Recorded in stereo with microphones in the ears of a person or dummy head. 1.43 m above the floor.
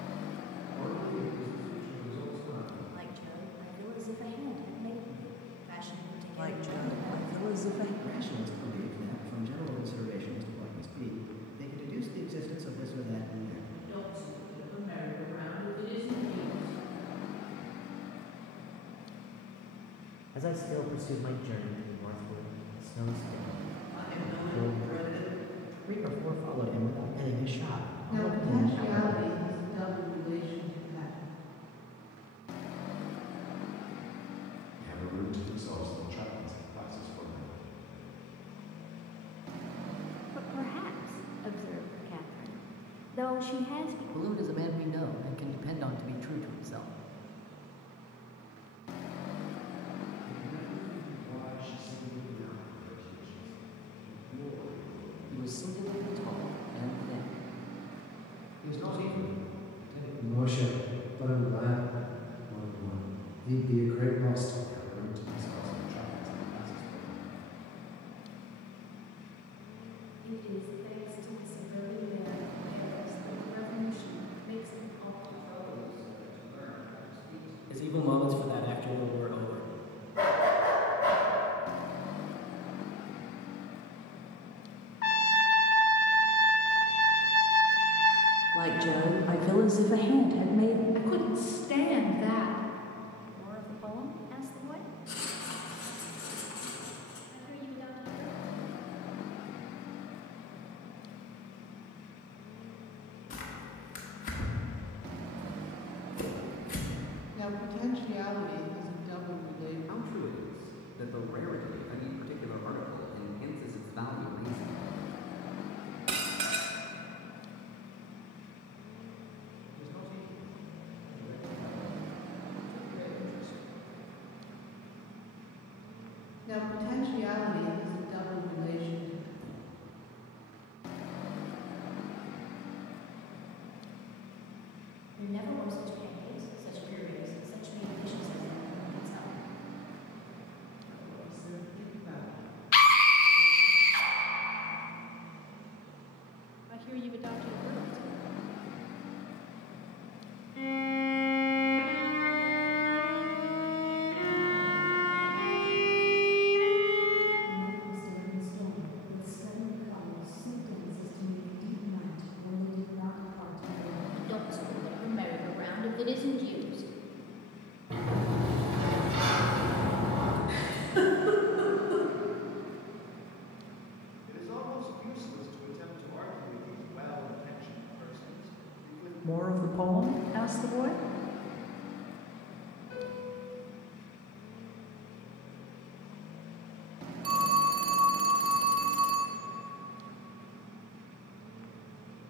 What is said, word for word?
Like Joe, I feel as if a hand had made me. Fashioned together. Like Joe, I feel as if a rationalists believe that from general considerations of what must be, they can deduce the existence of this or that in there. Don't simply put a merry-go-round if it isn't used. As I still pursued my journey to the northward, the snow fell. I am no dreaded. Three or four followed him without getting a shot. Now, potentiality has a double relation to that. They have a room to themselves in entrapments and classes for them. But perhaps, observed Catherine, though she has... Balloon is a man we know and can depend on to be true to himself. He was singularly tall and thin. He was not even Moshe, but I'm glad one one. He'd be a great loss to have room to themselves in the traffic and classes for them. It is thanks to the civilian affairs that the revolution makes them all troubles to learn how to speak. There's evil moments for that after the war over. Like Joe, I feel as if a hand had made me. I couldn't stand that. More of the poem? Asked the boy. After you got here. Now, potentiality is a double relation. How true it is that the rarity of any particular article enhances its value amazingly. Now, potentiality is a double relation. There never were such pancakes, such purees, such meat dishes as that pizza. What is there to think about? I hear you've adopted a girl. It isn't used. It is almost useless to attempt to argue with these well-intentioned persons. More of the poem? Asked the boy.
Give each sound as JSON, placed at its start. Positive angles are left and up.
{"t": 0.7, "sound": "a man speaking", "side_deg": 0, "distance_m": 2.0}
{"t": 2.9, "sound": "a woman speaking", "side_deg": -40, "distance_m": 0.9}
{"t": 6.3, "sound": "a woman speaking", "side_deg": 65, "distance_m": 0.8}
{"t": 8.0, "sound": "a man speaking", "side_deg": -55, "distance_m": 1.0}
{"t": 13.7, "sound": "a woman speaking", "side_deg": 40, "distance_m": 2.0}
{"t": 20.4, "sound": "a man speaking", "side_deg": 55, "distance_m": 0.5}
{"t": 23.9, "sound": "a man speaking", "side_deg": 50, "distance_m": 2.5}
{"t": 25.9, "sound": "a man speaking", "side_deg": -30, "distance_m": 1.0}
{"t": 28.1, "sound": "a woman speaking", "side_deg": 35, "distance_m": 2.0}
{"t": 34.8, "sound": "a man speaking", "side_deg": 15, "distance_m": 2.5}
{"t": 40.4, "sound": "a woman speaking", "side_deg": 10, "distance_m": 0.5}
{"t": 44.1, "sound": "a man speaking", "side_deg": -80, "distance_m": 0.6}
{"t": 50.2, "sound": "a man speaking", "side_deg": 10, "distance_m": 1.7}
{"t": 55.3, "sound": "a man speaking", "side_deg": 25, "distance_m": 0.9}
{"t": 58.6, "sound": "a man speaking", "side_deg": 50, "distance_m": 2.5}
{"t": 60.2, "sound": "a man speaking", "side_deg": 30, "distance_m": 2.5}
{"t": 64.6, "sound": "a man speaking", "side_deg": 80, "distance_m": 2.5}
{"t": 70.2, "sound": "a woman speaking", "side_deg": 70, "distance_m": 2.0}
{"t": 75.2, "sound": "a man speaking", "side_deg": 0, "distance_m": 1.9}
{"t": 77.7, "sound": "a man speaking", "side_deg": 85, "distance_m": 1.2}
{"t": 80.2, "sound": "a dog barking", "side_deg": 15, "distance_m": 2.0}
{"t": 85.0, "sound": "a trumpet", "side_deg": 55, "distance_m": 0.8}
{"t": 88.5, "sound": "a woman speaking", "side_deg": 25, "distance_m": 0.9}
{"t": 91.0, "sound": "a woman speaking", "side_deg": 55, "distance_m": 1.2}
{"t": 93.4, "sound": "a woman speaking", "side_deg": 5, "distance_m": 0.8}
{"t": 95.1, "sound": "writing", "side_deg": 75, "distance_m": 1.2}
{"t": 97.3, "sound": "a woman speaking", "side_deg": 35, "distance_m": 2.0}
{"t": 103.3, "sound": "tearing paper", "side_deg": 45, "distance_m": 1.2}
{"t": 107.3, "sound": "a woman speaking", "side_deg": 30, "distance_m": 1.0}
{"t": 109.9, "sound": "a man speaking", "side_deg": 80, "distance_m": 0.7}
{"t": 116.1, "sound": "dishes clattering", "side_deg": -30, "distance_m": 0.6}
{"t": 119.8, "sound": "a man speaking", "side_deg": 65, "distance_m": 1.8}
{"t": 126.5, "sound": "a woman speaking", "side_deg": 50, "distance_m": 1.5}
{"t": 129.4, "sound": "a squeak", "side_deg": -15, "distance_m": 1.0}
{"t": 135.2, "sound": "a woman speaking", "side_deg": 65, "distance_m": 2.5}
{"t": 140.9, "sound": "a woman speaking", "side_deg": 5, "distance_m": 1.4}
{"t": 142.7, "sound": "a scream", "side_deg": 45, "distance_m": 0.7}
{"t": 146.7, "sound": "a woman speaking", "side_deg": -35, "distance_m": 0.6}
{"t": 150.6, "sound": "a violin", "side_deg": 30, "distance_m": 1.0}
{"t": 157.4, "sound": "a woman speaking", "side_deg": 85, "distance_m": 2.0}
{"t": 164.1, "sound": "a woman speaking", "side_deg": 20, "distance_m": 1.1}
{"t": 167.9, "sound": "a sliding door", "side_deg": -30, "distance_m": 1.0}
{"t": 170.5, "sound": "a giggle", "side_deg": 35, "distance_m": 2.0}
{"t": 174.3, "sound": "a man speaking", "side_deg": 65, "distance_m": 1.8}
{"t": 179.2, "sound": "a woman speaking", "side_deg": 10, "distance_m": 0.8}
{"t": 182.9, "sound": "a piano", "side_deg": 80, "distance_m": 1.9}
{"t": 187.2, "sound": "a phone ringing", "side_deg": -25, "distance_m": 0.5}